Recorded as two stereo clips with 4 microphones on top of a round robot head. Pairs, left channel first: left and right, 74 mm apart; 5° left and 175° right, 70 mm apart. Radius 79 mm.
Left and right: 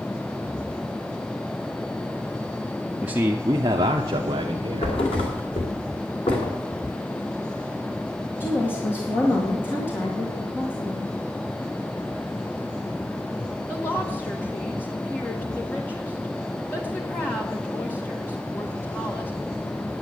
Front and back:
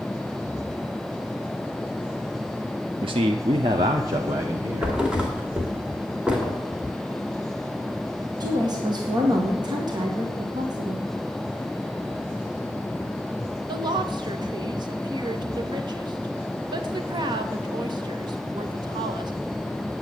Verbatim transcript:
You see, we have our chuck wagon. Joyce was for a moment tongue-tied with the crossing. The lobster trees appeared to the richest, but the crab and oysters were the tallest.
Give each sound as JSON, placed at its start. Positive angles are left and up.
{"t": 3.0, "sound": "a man speaking", "azimuth_deg": -175, "distance_m": 0.5}
{"t": 4.8, "sound": "a thud", "azimuth_deg": 110, "distance_m": 2.5}
{"t": 8.4, "sound": "a woman speaking", "azimuth_deg": 155, "distance_m": 2.0}
{"t": 13.7, "sound": "a woman speaking", "azimuth_deg": 160, "distance_m": 1.3}